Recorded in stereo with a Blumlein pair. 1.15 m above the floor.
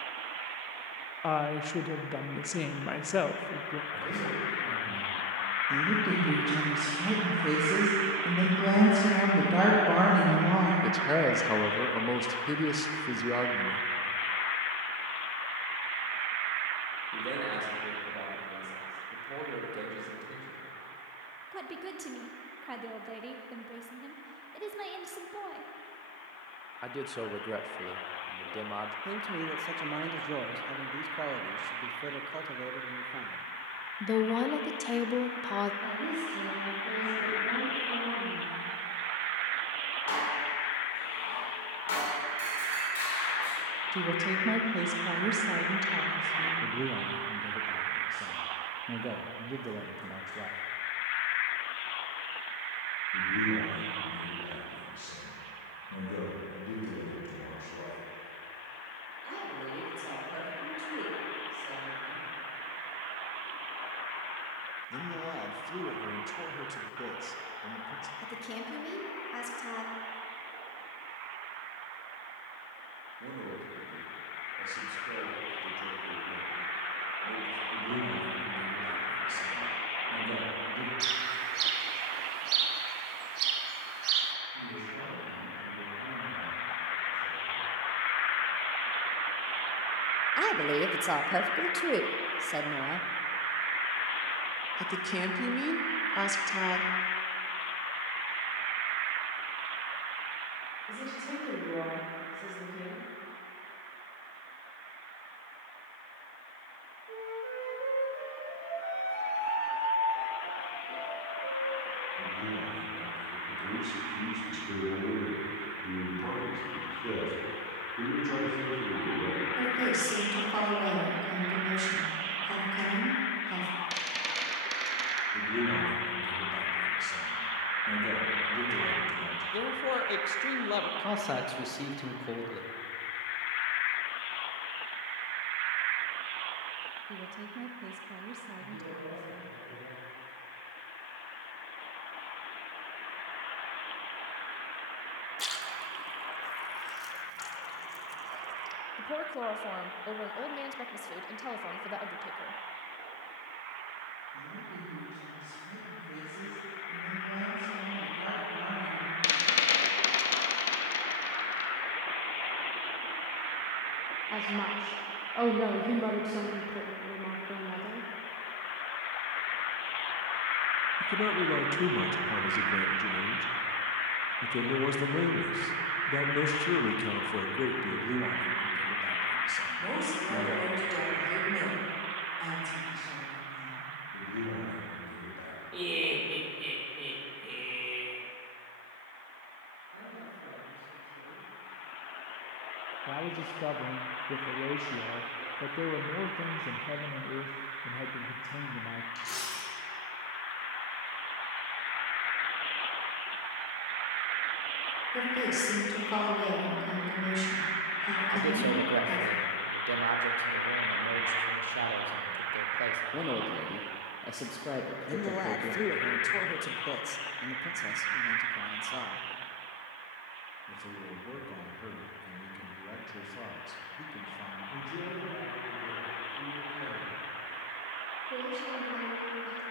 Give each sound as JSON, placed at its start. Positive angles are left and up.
{"t": 1.2, "sound": "a woman speaking", "azimuth_deg": 25, "distance_m": 0.7}
{"t": 3.9, "sound": "a man speaking", "azimuth_deg": -30, "distance_m": 4.0}
{"t": 5.7, "sound": "a woman speaking", "azimuth_deg": -10, "distance_m": 1.7}
{"t": 10.8, "sound": "a man speaking", "azimuth_deg": 10, "distance_m": 0.9}
{"t": 17.1, "sound": "a man speaking", "azimuth_deg": -35, "distance_m": 2.0}
{"t": 21.5, "sound": "a woman speaking", "azimuth_deg": -10, "distance_m": 1.2}
{"t": 26.8, "sound": "a man speaking", "azimuth_deg": -5, "distance_m": 0.6}
{"t": 29.1, "sound": "a man speaking", "azimuth_deg": -30, "distance_m": 0.8}
{"t": 34.0, "sound": "a woman speaking", "azimuth_deg": 25, "distance_m": 0.7}
{"t": 35.8, "sound": "a woman speaking", "azimuth_deg": -55, "distance_m": 2.0}
{"t": 40.1, "sound": "dishes clattering", "azimuth_deg": 60, "distance_m": 3.0}
{"t": 43.9, "sound": "a woman speaking", "azimuth_deg": -30, "distance_m": 1.3}
{"t": 46.6, "sound": "a man speaking", "azimuth_deg": -20, "distance_m": 0.8}
{"t": 53.1, "sound": "a man speaking", "azimuth_deg": 60, "distance_m": 1.9}
{"t": 59.2, "sound": "a woman speaking", "azimuth_deg": -45, "distance_m": 3.5}
{"t": 64.9, "sound": "a man speaking", "azimuth_deg": 15, "distance_m": 1.3}
{"t": 68.2, "sound": "a woman speaking", "azimuth_deg": 25, "distance_m": 1.7}
{"t": 73.2, "sound": "a man speaking", "azimuth_deg": -55, "distance_m": 1.7}
{"t": 77.7, "sound": "a man speaking", "azimuth_deg": -55, "distance_m": 2.0}
{"t": 81.0, "sound": "a bird", "azimuth_deg": -40, "distance_m": 0.8}
{"t": 84.5, "sound": "a man speaking", "azimuth_deg": -70, "distance_m": 2.5}
{"t": 90.4, "sound": "a woman speaking", "azimuth_deg": -10, "distance_m": 0.7}
{"t": 94.8, "sound": "a woman speaking", "azimuth_deg": 5, "distance_m": 1.0}
{"t": 100.9, "sound": "a woman speaking", "azimuth_deg": -10, "distance_m": 4.0}
{"t": 107.1, "sound": "a flute", "azimuth_deg": -60, "distance_m": 2.5}
{"t": 112.2, "sound": "a man speaking", "azimuth_deg": 30, "distance_m": 3.5}
{"t": 113.5, "sound": "a man speaking", "azimuth_deg": -30, "distance_m": 4.0}
{"t": 119.6, "sound": "a woman speaking", "azimuth_deg": -30, "distance_m": 3.0}
{"t": 123.9, "sound": "a rattle", "azimuth_deg": -15, "distance_m": 1.1}
{"t": 125.3, "sound": "a man speaking", "azimuth_deg": 15, "distance_m": 2.5}
{"t": 129.5, "sound": "a man speaking", "azimuth_deg": 50, "distance_m": 0.7}
{"t": 131.0, "sound": "a man speaking", "azimuth_deg": 20, "distance_m": 1.2}
{"t": 137.1, "sound": "a woman speaking", "azimuth_deg": -40, "distance_m": 0.7}
{"t": 138.6, "sound": "a man speaking", "azimuth_deg": -65, "distance_m": 3.5}
{"t": 145.4, "sound": "a splash", "azimuth_deg": 15, "distance_m": 0.7}
{"t": 149.0, "sound": "a woman speaking", "azimuth_deg": 15, "distance_m": 0.6}
{"t": 154.3, "sound": "a woman speaking", "azimuth_deg": -55, "distance_m": 2.0}
{"t": 159.2, "sound": "a rattle", "azimuth_deg": 60, "distance_m": 0.5}
{"t": 164.3, "sound": "a woman speaking", "azimuth_deg": -10, "distance_m": 1.3}
{"t": 171.0, "sound": "a man speaking", "azimuth_deg": 40, "distance_m": 1.0}
{"t": 177.9, "sound": "a man speaking", "azimuth_deg": -20, "distance_m": 1.6}
{"t": 179.8, "sound": "a woman speaking", "azimuth_deg": -5, "distance_m": 4.0}
{"t": 184.1, "sound": "a man speaking", "azimuth_deg": 65, "distance_m": 2.5}
{"t": 185.7, "sound": "laughter", "azimuth_deg": -15, "distance_m": 3.5}
{"t": 189.9, "sound": "a man speaking", "azimuth_deg": -70, "distance_m": 3.0}
{"t": 193.1, "sound": "a man speaking", "azimuth_deg": 40, "distance_m": 0.5}
{"t": 199.2, "sound": "a dropped coin", "azimuth_deg": 20, "distance_m": 3.0}
{"t": 205.1, "sound": "a woman speaking", "azimuth_deg": 15, "distance_m": 4.0}
{"t": 208.3, "sound": "a man speaking", "azimuth_deg": -70, "distance_m": 0.7}
{"t": 213.1, "sound": "a man speaking", "azimuth_deg": 20, "distance_m": 0.9}
{"t": 215.1, "sound": "a man speaking", "azimuth_deg": 25, "distance_m": 0.9}
{"t": 220.7, "sound": "a man speaking", "azimuth_deg": 10, "distance_m": 1.6}
{"t": 224.7, "sound": "a man speaking", "azimuth_deg": 40, "distance_m": 3.0}
{"t": 228.2, "sound": "a woman speaking", "azimuth_deg": -40, "distance_m": 2.0}